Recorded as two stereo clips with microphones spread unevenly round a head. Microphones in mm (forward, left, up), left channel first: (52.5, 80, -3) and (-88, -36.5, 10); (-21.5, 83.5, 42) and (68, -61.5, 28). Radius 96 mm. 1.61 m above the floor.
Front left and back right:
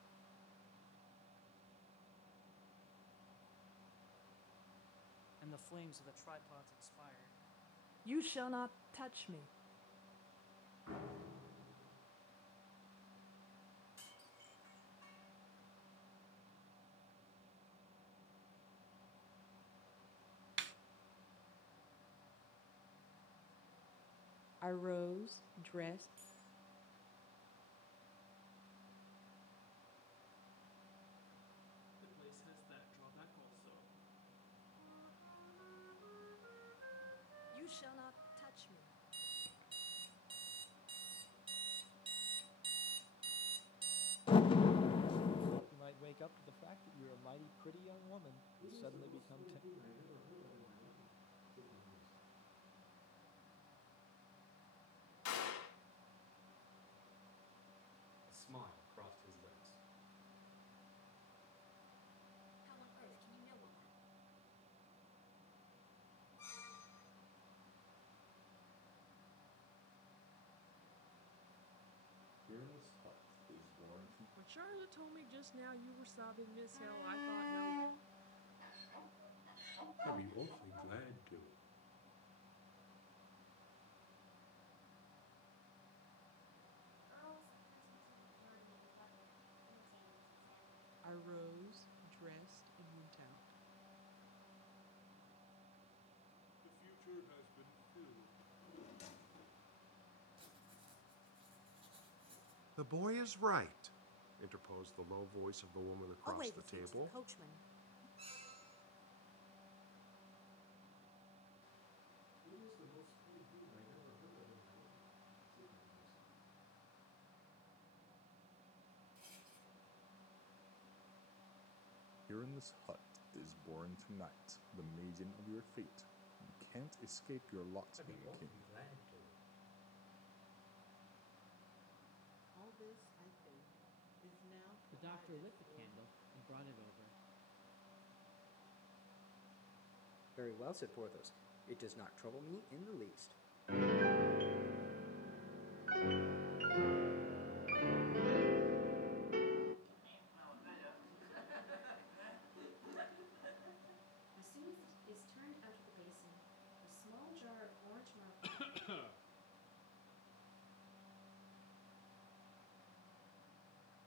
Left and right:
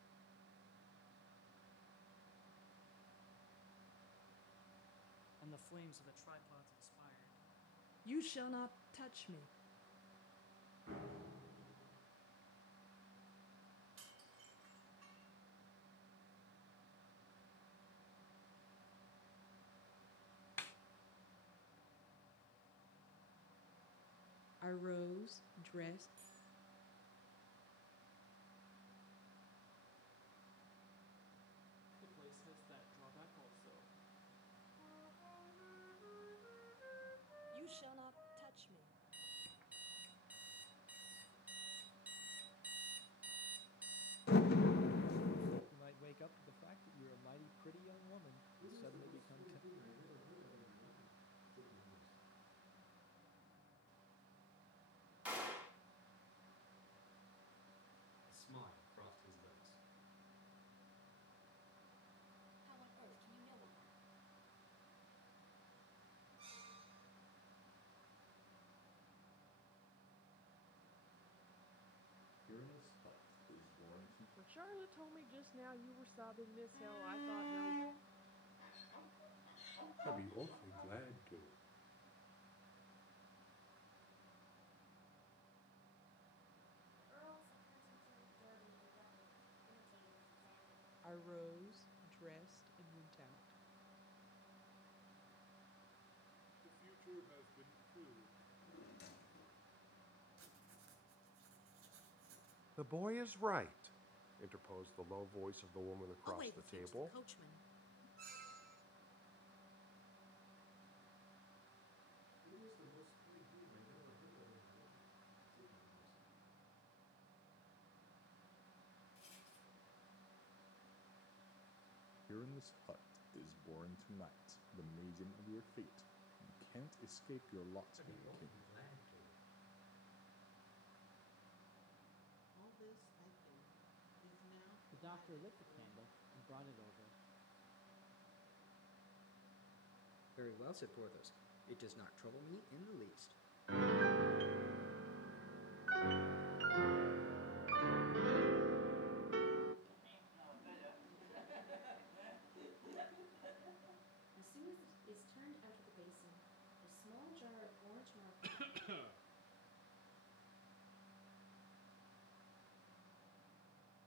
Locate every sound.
5.4 s a man speaking: 60° left, 0.7 m; by 7.4 s 135° left, 3 m
8.1 s a woman speaking: 145° left, 0.7 m
10.9 s a door slam: 115° right, 9.5 m
14.0 s dishes clattering: 65° right, 4.5 m
20.6 s a snare drum: 160° right, 0.7 m
24.6 s a woman speaking: 120° left, 0.9 m
26.2 s a bell: 130° right, 8 m
32.0 s a woman speaking: 15° left, 3.5 m
34.8 s a flute: 150° right, 1.4 m
37.5 s a woman speaking: straight ahead, 1.1 m
39.1 s an alarm clock: 140° right, 1.0 m
44.3 s a door slam: 100° left, 1.2 m
45.7 s a man speaking: 100° left, 0.7 m
48.6 s a man speaking: 95° right, 3.5 m
55.2 s a gunshot: 25° left, 4 m
58.3 s a man speaking: 145° left, 6 m
62.6 s a woman speaking: 5° right, 3.5 m
66.4 s a squeak: 30° right, 1.4 m
72.5 s a man speaking: 165° left, 3.5 m
74.4 s a woman speaking: 145° right, 0.5 m
76.7 s a shout: 175° left, 6 m
80.0 s a man speaking: 45° left, 4 m
87.0 s a woman speaking: 140° right, 7.5 m
91.0 s a woman speaking: 145° right, 0.6 m
96.6 s a man speaking: 20° left, 4 m
98.4 s a drawer: 95° left, 2 m
100.4 s writing: 80° right, 3 m
102.8 s a man speaking: 140° right, 0.7 m
106.2 s a woman speaking: 145° left, 0.9 m
108.2 s a squeak: 95° right, 1.8 m
112.4 s a man speaking: 95° right, 6.5 m
119.2 s a rattle: straight behind, 8.5 m
122.3 s a man speaking: 170° left, 0.5 m
128.0 s a man speaking: 145° left, 7 m
132.5 s a woman speaking: 140° left, 5 m
134.9 s a man speaking: 130° right, 0.6 m
140.4 s a man speaking: 120° left, 1.3 m
143.7 s a piano: 90° right, 1.0 m
149.8 s laughter: 115° right, 2 m
154.4 s a woman speaking: 125° right, 5 m
158.4 s a cough: 25° right, 3 m